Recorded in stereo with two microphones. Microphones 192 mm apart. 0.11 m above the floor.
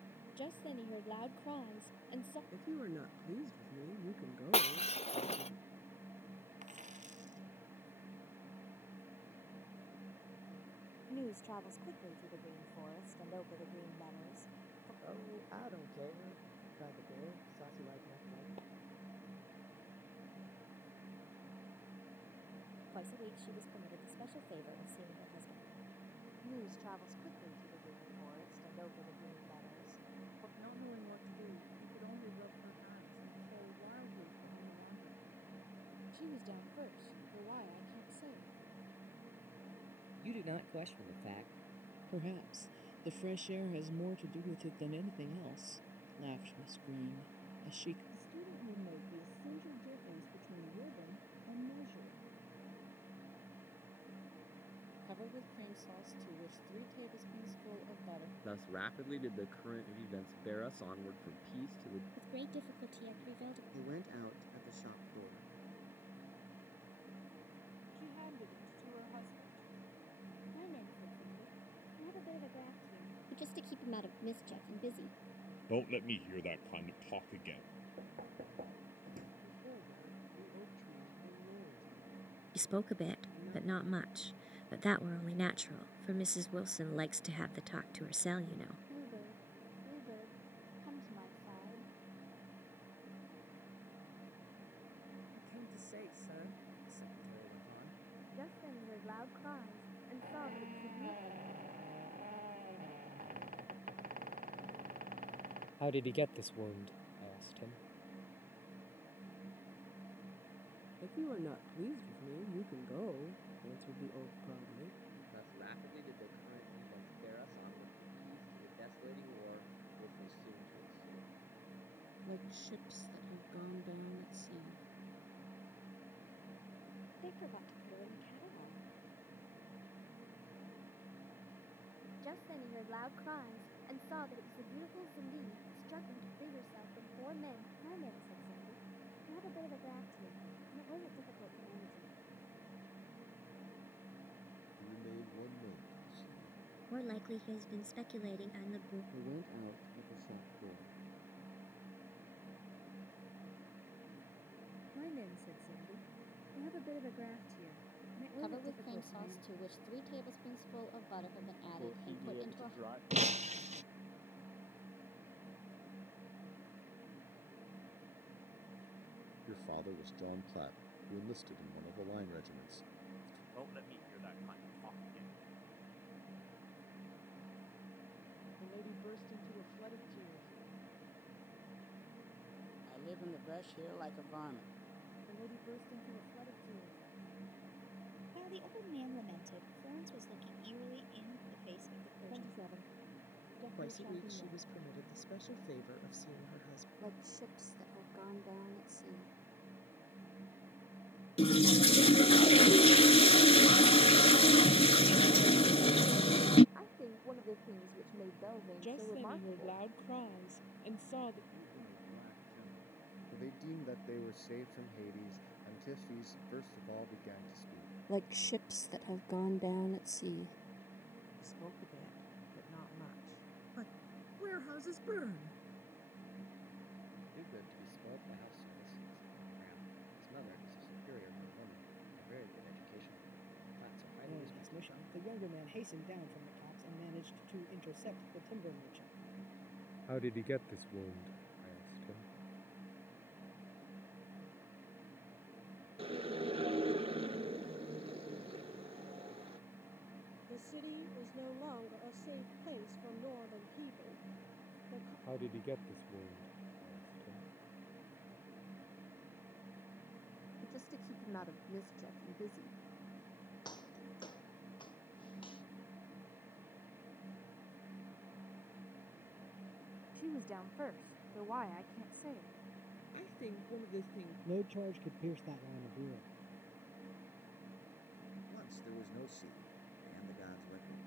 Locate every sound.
0.4 s a woman speaking: 25° left (ahead or behind)
2.5 s a woman speaking: 20° right (ahead or behind)
4.5 s breaking glass: 35° left (ahead or behind)
6.6 s a dropped coin: 40° right (ahead or behind)
11.1 s a woman speaking: 10° left (ahead or behind)
15.0 s a man speaking: 20° right (ahead or behind)
18.6 s a splash: 35° right (ahead or behind)
22.9 s a woman speaking: 25° right (ahead or behind)
26.4 s a woman speaking: 5° right (ahead or behind)
30.6 s a woman speaking: 65° right (ahead or behind)
36.1 s a woman speaking: 50° right (ahead or behind)
40.2 s a man speaking: 35° right (ahead or behind)
42.1 s a woman speaking: 40° right (ahead or behind)
48.1 s a woman speaking: 55° right (ahead or behind)
55.0 s a woman speaking: 20° right (ahead or behind)
58.4 s a man speaking: 5° left (ahead or behind)
62.2 s a woman speaking: 65° right (ahead or behind)
63.7 s a man speaking: 75° right (ahead or behind)
68.0 s a woman speaking: 30° right (ahead or behind)
70.5 s a woman speaking: 35° left (ahead or behind)
73.3 s a woman speaking: 45° left (ahead or behind)
75.7 s a man speaking: 45° left (ahead or behind)
78.0 s knocking: 45° right (ahead or behind)
79.4 s a woman speaking: 55° right (ahead or behind)
82.5 s a woman speaking: 5° right (ahead or behind)
88.9 s a woman speaking: 20° right (ahead or behind)
95.3 s a man speaking: 65° right (ahead or behind)
98.3 s a woman speaking: 10° right (ahead or behind)
100.2 s a squeak: 45° right (ahead or behind)
105.8 s a man speaking: 30° left (ahead or behind)
111.0 s a woman speaking: 10° right (ahead or behind)
115.3 s a man speaking: 60° right (ahead or behind)
122.3 s a woman speaking: 70° right (ahead or behind)
127.2 s a woman speaking: 40° left (ahead or behind)
132.2 s a woman speaking: 15° right (ahead or behind)
137.8 s a woman speaking: 10° left (ahead or behind)
144.8 s a man speaking: 60° left (ahead or behind)
146.9 s a woman speaking: 5° left (ahead or behind)
149.1 s a man speaking: 50° right (ahead or behind)
154.9 s a woman speaking: 15° right (ahead or behind)
158.4 s a woman speaking: 25° left (ahead or behind)
161.8 s a man speaking: 20° right (ahead or behind)
163.1 s breaking glass: 35° right (ahead or behind)
169.5 s a man speaking: 60° right (ahead or behind)
173.5 s a man speaking: 10° right (ahead or behind)
178.6 s a woman speaking: 20° left (ahead or behind)
182.9 s a man speaking: centre (ahead or behind)
185.3 s a woman speaking: 10° left (ahead or behind)
188.3 s a woman speaking: 30° right (ahead or behind)
192.3 s a woman speaking: 35° right (ahead or behind)
193.8 s a woman speaking: 65° left (ahead or behind)
197.0 s a woman speaking: 20° right (ahead or behind)
201.4 s a toilet flushing: 30° left (ahead or behind)
206.8 s a woman speaking: 5° right (ahead or behind)
208.8 s a woman speaking: 40° left (ahead or behind)
211.5 s a man speaking: 75° right (ahead or behind)
213.3 s a man speaking: 55° left (ahead or behind)
218.1 s a woman speaking: 15° left (ahead or behind)
221.4 s a woman speaking: 15° left (ahead or behind)
223.8 s a woman speaking: 15° right (ahead or behind)
227.3 s a man speaking: 55° right (ahead or behind)
234.2 s a man speaking: 40° right (ahead or behind)
240.1 s a man speaking: 10° left (ahead or behind)
246.0 s a whoosh: 30° right (ahead or behind)
250.5 s a woman speaking: 15° right (ahead or behind)
255.3 s a man speaking: 10° left (ahead or behind)
260.6 s a woman speaking: 10° left (ahead or behind)
263.6 s footsteps: 20° left (ahead or behind); by 265.6 s 25° left (ahead or behind)
270.1 s a woman speaking: 5° right (ahead or behind)
273.1 s a woman speaking: 35° left (ahead or behind)
274.4 s a man speaking: 35° right (ahead or behind)
278.5 s a man speaking: 65° left (ahead or behind)